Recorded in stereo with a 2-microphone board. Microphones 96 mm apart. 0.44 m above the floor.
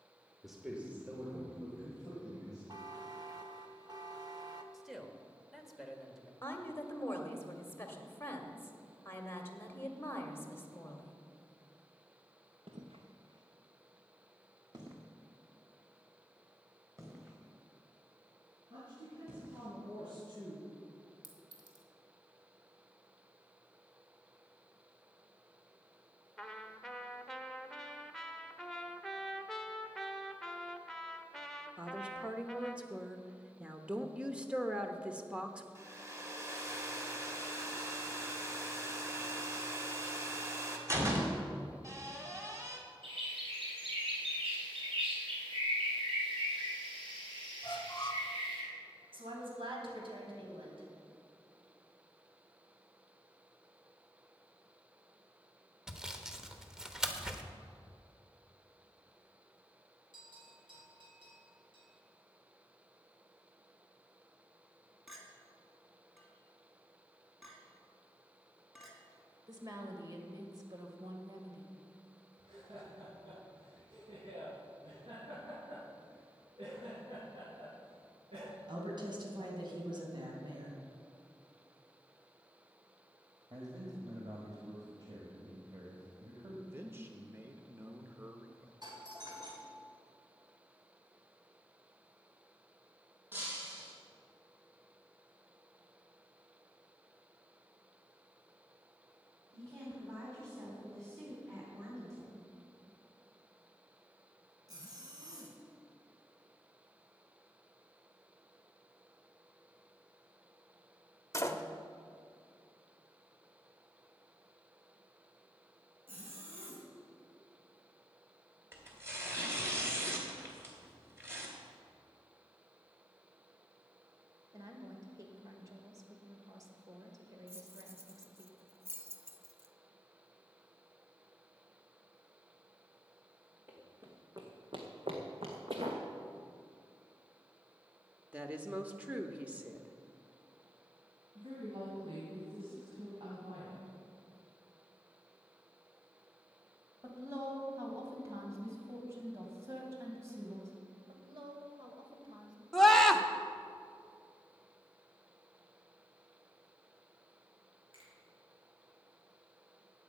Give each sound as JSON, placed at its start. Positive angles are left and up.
{"t": 0.4, "sound": "a man speaking", "side_deg": 0, "distance_m": 1.4}
{"t": 2.7, "sound": "a buzzer", "side_deg": -45, "distance_m": 0.9}
{"t": 4.7, "sound": "a man speaking", "side_deg": 0, "distance_m": 1.5}
{"t": 6.4, "sound": "a woman speaking", "side_deg": 25, "distance_m": 1.6}
{"t": 12.7, "sound": "footsteps", "side_deg": -75, "distance_m": 1.6}
{"t": 18.7, "sound": "a woman speaking", "side_deg": -50, "distance_m": 5.0}
{"t": 21.2, "sound": "a clink", "side_deg": -55, "distance_m": 2.0}
{"t": 26.4, "sound": "a trumpet", "side_deg": 5, "distance_m": 0.8}
{"t": 31.8, "sound": "a woman speaking", "side_deg": -10, "distance_m": 0.9}
{"t": 35.8, "sound": "a hair dryer", "side_deg": -30, "distance_m": 1.6}
{"t": 40.9, "sound": "a door slam", "side_deg": -30, "distance_m": 2.0}
{"t": 43.0, "sound": "a bird", "side_deg": -70, "distance_m": 4.5}
{"t": 47.6, "sound": "a squeak", "side_deg": 50, "distance_m": 0.9}
{"t": 49.1, "sound": "a woman speaking", "side_deg": -65, "distance_m": 3.5}
{"t": 55.9, "sound": "sawing", "side_deg": -5, "distance_m": 1.0}
{"t": 60.1, "sound": "a bell", "side_deg": -55, "distance_m": 4.0}
{"t": 65.1, "sound": "a clink", "side_deg": 0, "distance_m": 2.5}
{"t": 69.5, "sound": "a woman speaking", "side_deg": -40, "distance_m": 1.7}
{"t": 72.4, "sound": "laughter", "side_deg": -80, "distance_m": 6.0}
{"t": 78.7, "sound": "a woman speaking", "side_deg": -55, "distance_m": 3.0}
{"t": 83.5, "sound": "a man speaking", "side_deg": -45, "distance_m": 1.8}
{"t": 86.7, "sound": "a man speaking", "side_deg": -25, "distance_m": 0.8}
{"t": 88.8, "sound": "a doorbell", "side_deg": -50, "distance_m": 2.5}
{"t": 93.3, "sound": "breaking glass", "side_deg": -20, "distance_m": 4.0}
{"t": 99.5, "sound": "a woman speaking", "side_deg": -35, "distance_m": 3.5}
{"t": 104.7, "sound": "a zipper", "side_deg": -40, "distance_m": 2.5}
{"t": 111.3, "sound": "a door slam", "side_deg": 30, "distance_m": 0.8}
{"t": 116.1, "sound": "a zipper", "side_deg": -25, "distance_m": 3.5}
{"t": 118.7, "sound": "tearing paper", "side_deg": -25, "distance_m": 2.5}
{"t": 124.5, "sound": "a woman speaking", "side_deg": -35, "distance_m": 1.6}
{"t": 127.5, "sound": "keys jangling", "side_deg": -25, "distance_m": 0.8}
{"t": 133.7, "sound": "running footsteps", "side_deg": -25, "distance_m": 2.5}
{"t": 138.3, "sound": "a woman speaking", "side_deg": -15, "distance_m": 0.9}
{"t": 141.3, "sound": "a woman speaking", "side_deg": -70, "distance_m": 3.0}
{"t": 147.0, "sound": "a woman speaking", "side_deg": -30, "distance_m": 3.0}
{"t": 151.1, "sound": "a woman speaking", "side_deg": -55, "distance_m": 2.0}
{"t": 152.7, "sound": "a scream", "side_deg": 5, "distance_m": 0.7}
{"t": 157.9, "sound": "a finger snap", "side_deg": -65, "distance_m": 6.0}